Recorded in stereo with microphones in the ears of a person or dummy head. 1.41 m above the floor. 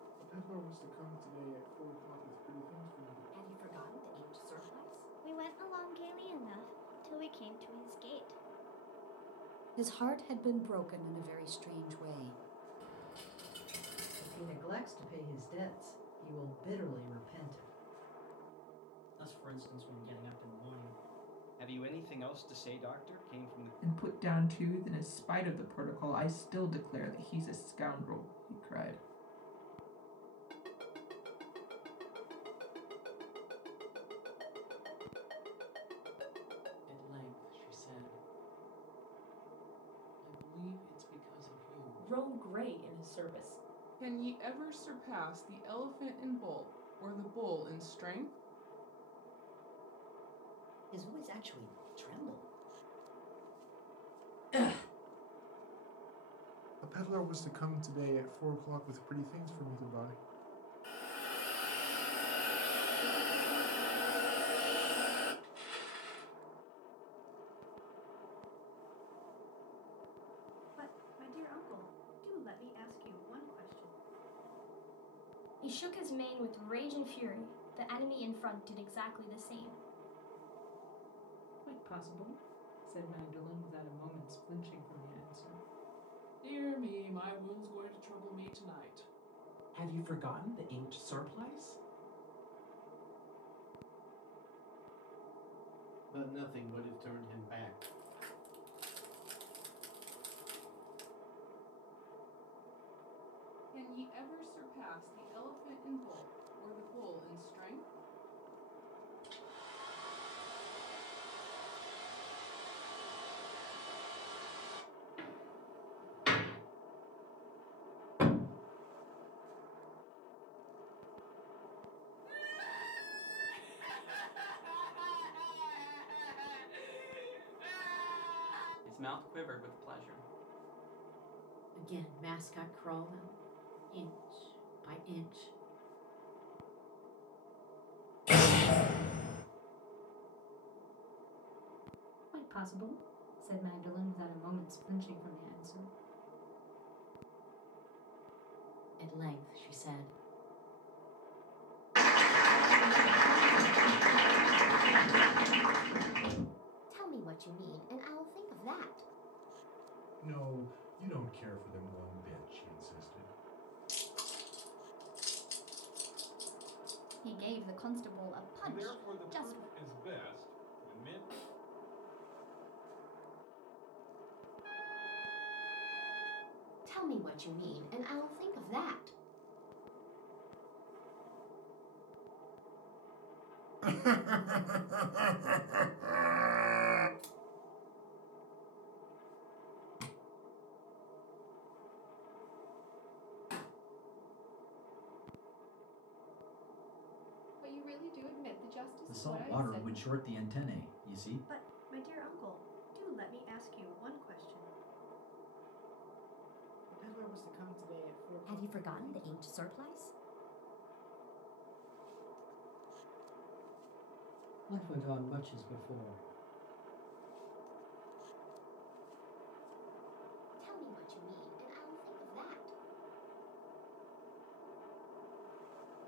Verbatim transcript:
Pepper was to come today at four o'clock with pretty things for me. Had he forgotten to eat surprise? We went along gaily enough till we came to his gate. His heart had been broken in a very strange way. If he neglects to pay his debts, he will bitterly repent it. That's for instance when getting up in the morning. Have you anything else to say, Doctor? Came from the... And put down too, then in spite of the protocol, I still declare that he's a scoundrel, he cried. At length, she said, I believe it's because of you. Grown gray in his service. Can ye ever surpass the elephant in bulk, or the bull in strength? His voice actually trembled. A peddler was to come today at four o'clock with pretty things for me to buy. But, my dear uncle, do let me ask you one question. He shook his mane with rage and fury. The enemy in front did exactly the same. Quite possible, said Magdalene without a moment's flinching from the answer. Dear me, my wound's going to trouble me tonight. Have you forgotten the inked surplice? But nothing would have turned him back. Can ye ever surpass the elephant in bulk, or the bull in strength? His mouth quivered with pleasure. Again, Mascot crawled out, inch by inch. Quite possible, said Magdalene without a moment's flinching from the answer. At length, she said, Tell me what you mean, and I'll think of that. No, you don't care for them one bit, she insisted. He gave the constable a punch. Therefore, the just proof is best when men... Tell me what you mean, and I'll think of that. But you really do admit the justice the salt water would short the antennae, you see? But, my dear uncle, do let me ask you one question. The peddler was to come today at four o'clock. Had you forgotten the inked surplice? Life went on much as before. Tell me what you mean, and I'll think of that.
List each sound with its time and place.
0.2 s a man speaking: 5° right (ahead or behind), 1.3 m
3.3 s a woman speaking: centre (ahead or behind), 1.7 m
5.2 s a woman speaking: 30° left (ahead or behind), 0.6 m
9.8 s a woman speaking: 80° right, 0.5 m
12.8 s a dropped coin: 10° right (ahead or behind), 1.5 m
14.2 s a woman speaking: 20° left (ahead or behind), 1.2 m
19.2 s a man speaking: 25° right (ahead or behind), 2 m
21.6 s a man speaking: 30° left (ahead or behind), 0.8 m
23.8 s a woman speaking: 70° left (ahead or behind), 0.8 m
30.5 s a ringtone: 10° right (ahead or behind), 1.8 m
36.9 s a woman speaking: 30° right (ahead or behind), 1.3 m
42.0 s a woman speaking: 35° right (ahead or behind), 1.4 m
44.0 s a woman speaking: 20° right (ahead or behind), 0.6 m
50.9 s a man speaking: 35° right (ahead or behind), 1.0 m
54.5 s a gasp: 50° left (ahead or behind), 1.1 m
56.8 s a man speaking: 75° right (ahead or behind), 0.6 m
60.8 s a hiss: 5° left (ahead or behind), 2 m
65.4 s crushing: 5° right (ahead or behind), 2.5 m
70.8 s a woman speaking: 15° right (ahead or behind), 1.4 m
75.6 s a woman speaking: 70° left (ahead or behind), 1.1 m
81.7 s a woman speaking: 20° left (ahead or behind), 1.0 m
86.4 s a woman speaking: 25° right (ahead or behind), 1.3 m
89.7 s a woman speaking: 30° right (ahead or behind), 2.5 m
96.1 s a man speaking: 20° right (ahead or behind), 1.3 m
97.8 s a crack: 25° right (ahead or behind), 0.8 m
103.7 s a woman speaking: 10° left (ahead or behind), 1.2 m
109.2 s a hair dryer: 25° right (ahead or behind), 3 m
115.2 s a door slam: centre (ahead or behind), 1.3 m
118.2 s a thud: 15° right (ahead or behind), 1.1 m
122.2 s crying: 35° right (ahead or behind), 2 m
128.8 s a man speaking: 5° left (ahead or behind), 1.5 m
131.8 s a woman speaking: 5° right (ahead or behind), 1.7 m
138.3 s an explosion: 40° left (ahead or behind), 0.5 m
142.3 s a woman speaking: 20° right (ahead or behind), 2 m
149.0 s a woman speaking: 25° right (ahead or behind), 1.7 m
151.9 s a clap: 25° right (ahead or behind), 1.5 m
156.9 s a woman speaking: 15° left (ahead or behind), 0.7 m
160.2 s a man speaking: 10° right (ahead or behind), 3 m
163.9 s chewing: 15° left (ahead or behind), 1.2 m
167.2 s a woman speaking: 85° right, 0.7 m
168.6 s a man speaking: 15° right (ahead or behind), 2.5 m
171.3 s a snare drum: 10° left (ahead or behind), 1.5 m
174.6 s a trumpet: 50° left (ahead or behind), 1.6 m
176.9 s a woman speaking: 20° right (ahead or behind), 1.6 m
183.8 s laughter: 80° right, 0.6 m
187.2 s scissors: 5° left (ahead or behind), 1.0 m
190.0 s tapping: 70° left (ahead or behind), 0.8 m
193.5 s a pop: 50° left (ahead or behind), 0.8 m
197.6 s a woman speaking: 30° right (ahead or behind), 1.8 m
199.1 s a man speaking: 50° left (ahead or behind), 1.1 m
201.5 s a woman speaking: 65° right (ahead or behind), 1.0 m
206.9 s a man speaking: 50° right (ahead or behind), 1.0 m
208.5 s a woman speaking: 75° left (ahead or behind), 0.6 m
214.7 s a man speaking: 45° left (ahead or behind), 0.7 m
220.6 s a woman speaking: 25° right (ahead or behind), 2.0 m